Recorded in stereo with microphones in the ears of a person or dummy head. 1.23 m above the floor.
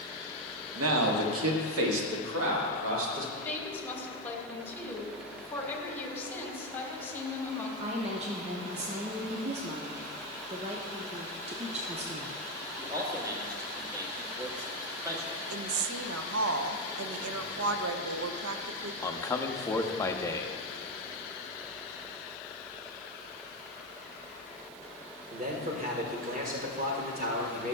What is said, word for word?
Now the kid faced the crowd, crossed the... Favorites must have played them too, for every year since I have seen them among... I mentioned them in saying in his mind, the right people to each customer. He also managed to convey important pressure. In the Sena Hall, in the inner quadrant, were practically... On coming forth by day. Then from habit, he glanced at the clock in the tower and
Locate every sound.
0.8 s a man speaking: 80° right, 1.0 m; by 3.2 s 75° right (ahead or behind), 2.5 m
3.4 s a woman speaking: 15° left (ahead or behind), 1.7 m
7.8 s a woman speaking: 45° right (ahead or behind), 0.7 m
12.8 s a man speaking: 15° right (ahead or behind), 1.5 m
15.5 s a woman speaking: 90° right, 0.6 m
19.0 s a man speaking: 10° left (ahead or behind), 0.7 m
25.3 s a man speaking: 45° right (ahead or behind), 1.3 m